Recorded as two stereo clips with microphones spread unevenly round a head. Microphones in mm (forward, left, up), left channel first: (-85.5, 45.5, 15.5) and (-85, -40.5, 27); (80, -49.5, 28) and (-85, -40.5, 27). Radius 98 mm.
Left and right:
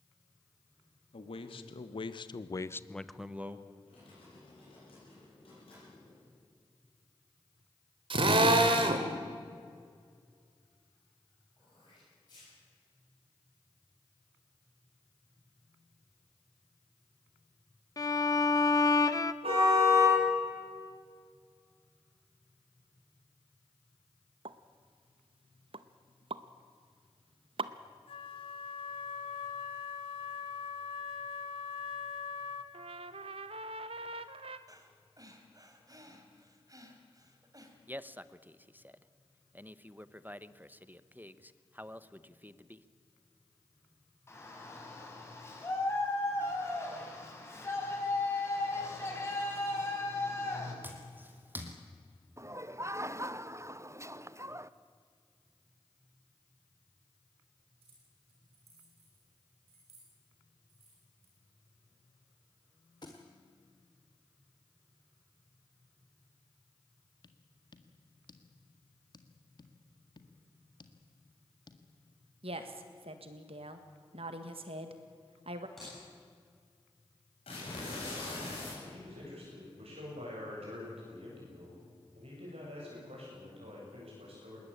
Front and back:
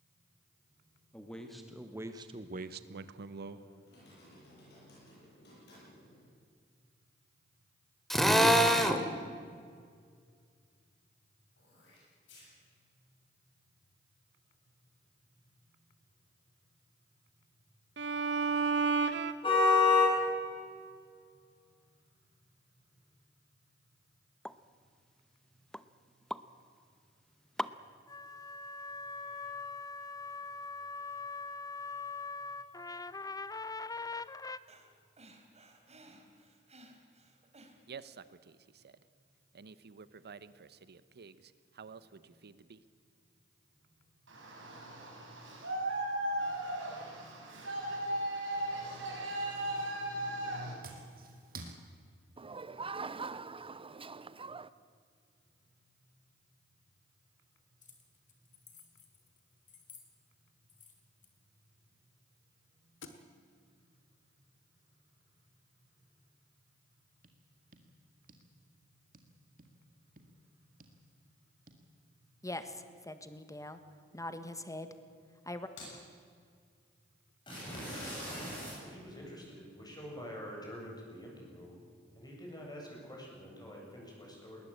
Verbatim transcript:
A waste, a waste, a waste, my Twimlow. Yes, Socrates, he said. And if you were providing for a city of pigs, how else would you feed the beast? Yes, said Jimmy Dale, nodding his head. I. Ru- he was interested, was shown by our adjournment to the empty room, and he did not ask a question until I had finished my story.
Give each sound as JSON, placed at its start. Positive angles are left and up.
{"t": 1.1, "sound": "a man speaking", "azimuth_deg": 80, "distance_m": 2.0}
{"t": 3.8, "sound": "typing on a keyboard", "azimuth_deg": 40, "distance_m": 9.5}
{"t": 8.1, "sound": "a drill", "azimuth_deg": -90, "distance_m": 1.9}
{"t": 11.6, "sound": "throat clearing", "azimuth_deg": 30, "distance_m": 8.0}
{"t": 18.0, "sound": "a violin", "azimuth_deg": 140, "distance_m": 1.0}
{"t": 19.4, "sound": "a car horn", "azimuth_deg": -65, "distance_m": 8.0}
{"t": 24.4, "sound": "a pop", "azimuth_deg": -90, "distance_m": 0.7}
{"t": 28.1, "sound": "a flute", "azimuth_deg": 70, "distance_m": 1.3}
{"t": 32.7, "sound": "a trumpet", "azimuth_deg": -70, "distance_m": 0.6}
{"t": 34.7, "sound": "breathing", "azimuth_deg": -130, "distance_m": 3.0}
{"t": 37.9, "sound": "a man speaking", "azimuth_deg": -160, "distance_m": 1.0}
{"t": 44.3, "sound": "a shout", "azimuth_deg": 150, "distance_m": 7.5}
{"t": 50.8, "sound": "footsteps", "azimuth_deg": -155, "distance_m": 3.0}
{"t": 52.4, "sound": "laughter", "azimuth_deg": -140, "distance_m": 0.8}
{"t": 57.8, "sound": "keys jangling", "azimuth_deg": -45, "distance_m": 3.0}
{"t": 63.0, "sound": "a thud", "azimuth_deg": 20, "distance_m": 1.6}
{"t": 67.2, "sound": "tapping", "azimuth_deg": 125, "distance_m": 1.9}
{"t": 72.4, "sound": "a woman speaking", "azimuth_deg": -75, "distance_m": 1.7}
{"t": 75.8, "sound": "a clap", "azimuth_deg": 0, "distance_m": 7.0}
{"t": 77.5, "sound": "crumpling", "azimuth_deg": 65, "distance_m": 8.5}
{"t": 78.8, "sound": "a man speaking", "azimuth_deg": -70, "distance_m": 8.0}